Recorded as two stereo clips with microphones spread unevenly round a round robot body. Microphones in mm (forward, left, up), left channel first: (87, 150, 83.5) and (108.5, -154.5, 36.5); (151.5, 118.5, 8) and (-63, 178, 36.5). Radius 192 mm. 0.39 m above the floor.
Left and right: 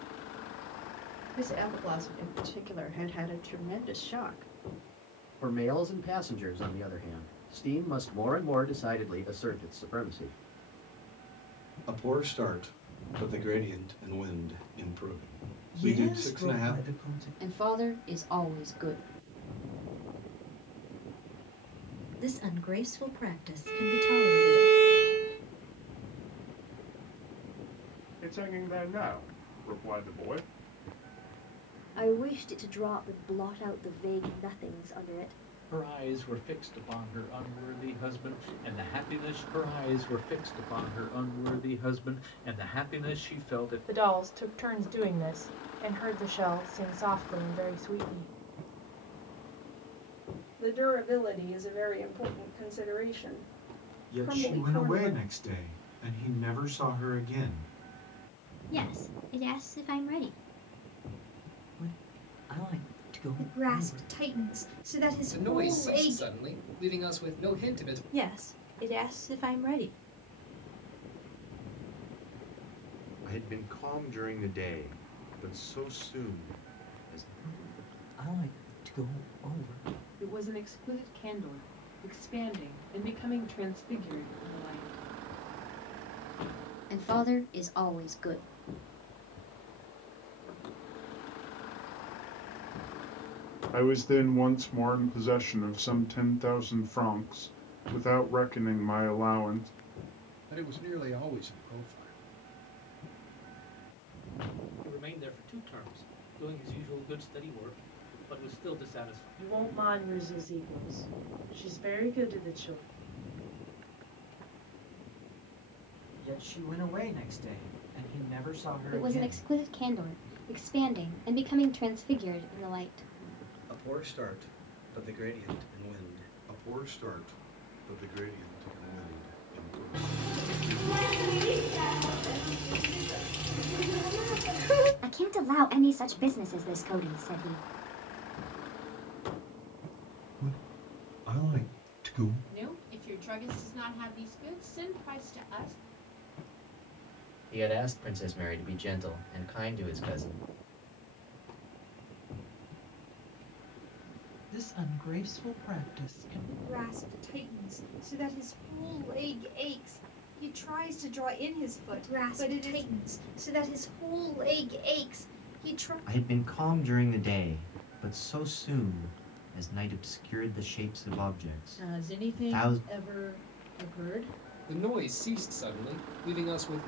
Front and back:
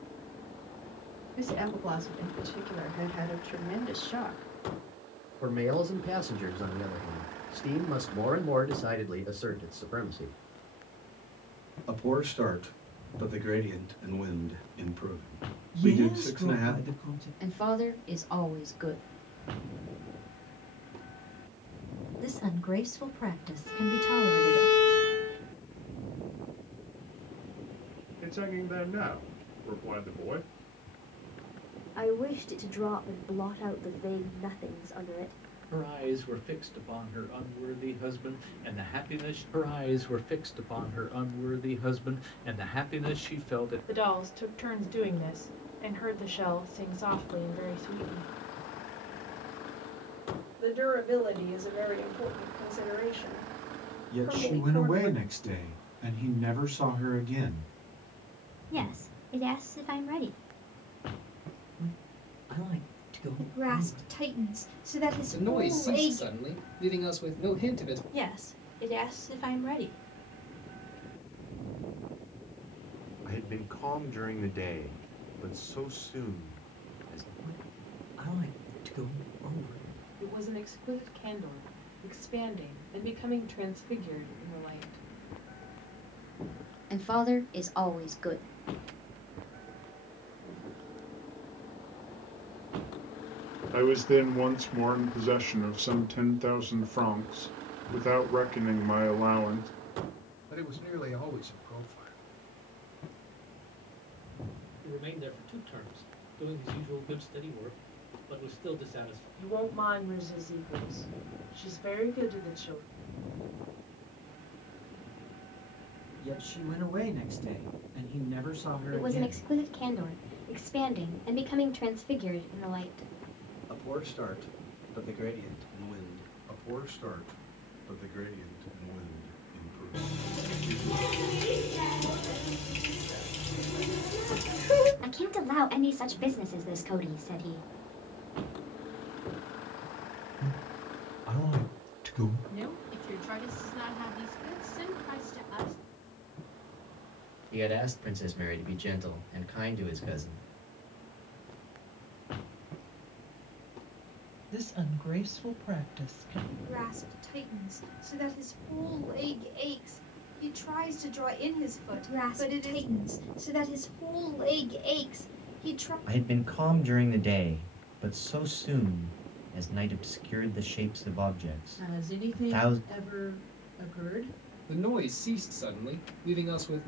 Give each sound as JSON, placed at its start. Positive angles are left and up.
{"t": 1.4, "sound": "a woman speaking", "azimuth_deg": -130, "distance_m": 1.4}
{"t": 5.4, "sound": "a man speaking", "azimuth_deg": 115, "distance_m": 1.3}
{"t": 11.9, "sound": "a man speaking", "azimuth_deg": -135, "distance_m": 1.0}
{"t": 15.7, "sound": "a woman speaking", "azimuth_deg": -140, "distance_m": 2.0}
{"t": 17.4, "sound": "a woman speaking", "azimuth_deg": -90, "distance_m": 0.9}
{"t": 22.2, "sound": "a woman speaking", "azimuth_deg": -75, "distance_m": 1.2}
{"t": 23.7, "sound": "a violin", "azimuth_deg": -120, "distance_m": 1.5}
{"t": 28.2, "sound": "a man speaking", "azimuth_deg": 120, "distance_m": 1.2}
{"t": 32.0, "sound": "a woman speaking", "azimuth_deg": 35, "distance_m": 0.8}
{"t": 35.7, "sound": "a man speaking", "azimuth_deg": 160, "distance_m": 0.9}
{"t": 39.5, "sound": "a man speaking", "azimuth_deg": 65, "distance_m": 1.2}
{"t": 43.9, "sound": "a woman speaking", "azimuth_deg": -20, "distance_m": 0.9}
{"t": 50.6, "sound": "a woman speaking", "azimuth_deg": 180, "distance_m": 1.6}
{"t": 54.1, "sound": "a man speaking", "azimuth_deg": -155, "distance_m": 1.8}
{"t": 58.7, "sound": "a woman speaking", "azimuth_deg": 80, "distance_m": 0.8}
{"t": 61.8, "sound": "a man speaking", "azimuth_deg": -150, "distance_m": 0.8}
{"t": 63.4, "sound": "a woman speaking", "azimuth_deg": -125, "distance_m": 1.3}
{"t": 65.3, "sound": "a man speaking", "azimuth_deg": -65, "distance_m": 1.3}
{"t": 68.1, "sound": "a woman speaking", "azimuth_deg": -40, "distance_m": 1.1}
{"t": 73.2, "sound": "a man speaking", "azimuth_deg": 45, "distance_m": 0.9}
{"t": 77.4, "sound": "a man speaking", "azimuth_deg": 175, "distance_m": 1.1}
{"t": 80.2, "sound": "a woman speaking", "azimuth_deg": -165, "distance_m": 1.5}
{"t": 86.9, "sound": "a woman speaking", "azimuth_deg": 55, "distance_m": 0.8}
{"t": 93.7, "sound": "a man speaking", "azimuth_deg": -175, "distance_m": 0.8}
{"t": 100.5, "sound": "a man speaking", "azimuth_deg": -85, "distance_m": 1.6}
{"t": 104.8, "sound": "a man speaking", "azimuth_deg": 130, "distance_m": 1.5}
{"t": 109.4, "sound": "a woman speaking", "azimuth_deg": -85, "distance_m": 1.6}
{"t": 116.2, "sound": "a man speaking", "azimuth_deg": -155, "distance_m": 1.6}
{"t": 118.9, "sound": "a woman speaking", "azimuth_deg": -70, "distance_m": 0.8}
{"t": 123.7, "sound": "a man speaking", "azimuth_deg": -70, "distance_m": 1.2}
{"t": 126.5, "sound": "a man speaking", "azimuth_deg": -110, "distance_m": 1.2}
{"t": 129.9, "sound": "a running tap", "azimuth_deg": -15, "distance_m": 0.7}
{"t": 135.0, "sound": "a woman speaking", "azimuth_deg": -60, "distance_m": 0.9}
{"t": 140.4, "sound": "a man speaking", "azimuth_deg": -90, "distance_m": 1.7}
{"t": 142.5, "sound": "a woman speaking", "azimuth_deg": -130, "distance_m": 1.5}
{"t": 147.5, "sound": "a man speaking", "azimuth_deg": -165, "distance_m": 1.5}
{"t": 154.5, "sound": "a woman speaking", "azimuth_deg": 105, "distance_m": 1.3}
{"t": 156.5, "sound": "a woman speaking", "azimuth_deg": -155, "distance_m": 1.2}
{"t": 161.9, "sound": "a woman speaking", "azimuth_deg": -65, "distance_m": 1.2}
{"t": 166.1, "sound": "a man speaking", "azimuth_deg": 100, "distance_m": 1.3}
{"t": 171.8, "sound": "a woman speaking", "azimuth_deg": -140, "distance_m": 1.3}
{"t": 174.7, "sound": "a man speaking", "azimuth_deg": -135, "distance_m": 0.9}